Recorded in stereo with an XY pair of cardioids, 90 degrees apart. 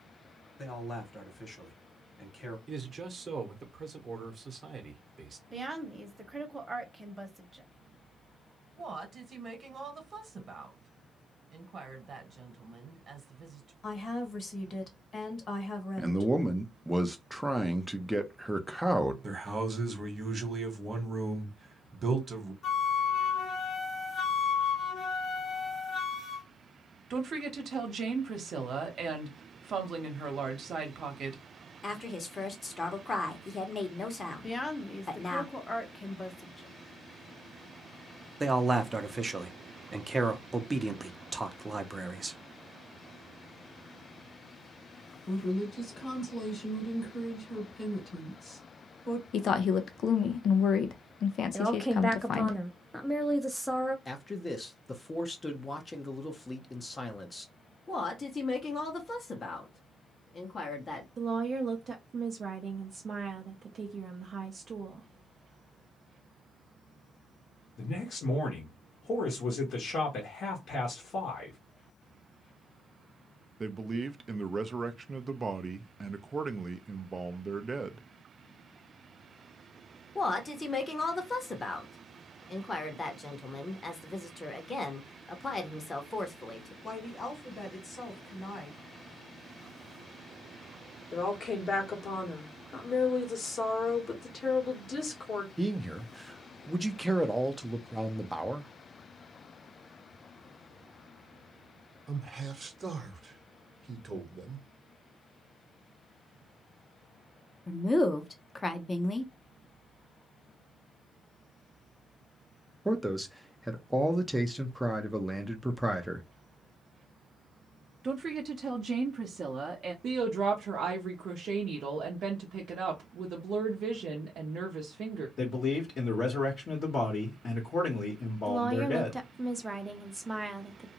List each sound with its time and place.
0.6 s a man speaking: 35° left, 1.3 m
2.7 s a man speaking: 40° right, 1.0 m
5.5 s a woman speaking: 20° right, 1.0 m
8.8 s a woman speaking: 50° right, 1.3 m
13.8 s a woman speaking: 50° left, 1.4 m
16.0 s a man speaking: straight ahead, 0.6 m
19.2 s a man speaking: 35° right, 1.2 m
22.6 s a flute: 55° left, 1.2 m
27.1 s a woman speaking: 55° right, 1.0 m
31.8 s a woman speaking: 40° left, 1.0 m
34.4 s a woman speaking: 30° left, 0.8 m
38.4 s a man speaking: 20° right, 0.7 m
45.3 s a woman speaking: 55° left, 1.4 m
49.3 s a woman speaking: 65° left, 0.5 m
51.5 s a woman speaking: 10° left, 0.5 m
54.0 s a man speaking: 30° left, 0.7 m
57.9 s a woman speaking: 45° left, 0.9 m
61.2 s a woman speaking: 50° right, 0.6 m
67.8 s a man speaking: 65° left, 1.0 m
73.6 s a man speaking: 30° right, 0.5 m
80.2 s a woman speaking: 30° left, 1.0 m
86.8 s a woman speaking: 40° left, 1.4 m
91.1 s a woman speaking: 50° left, 1.1 m
95.6 s a man speaking: 5° right, 0.6 m
102.1 s a man speaking: 35° right, 1.1 m
107.7 s a woman speaking: 30° left, 0.8 m
112.8 s a man speaking: straight ahead, 0.6 m
118.0 s a woman speaking: 40° right, 0.8 m
120.0 s a woman speaking: 65° right, 0.7 m
125.4 s a man speaking: 55° left, 1.1 m
128.5 s a woman speaking: 15° right, 0.7 m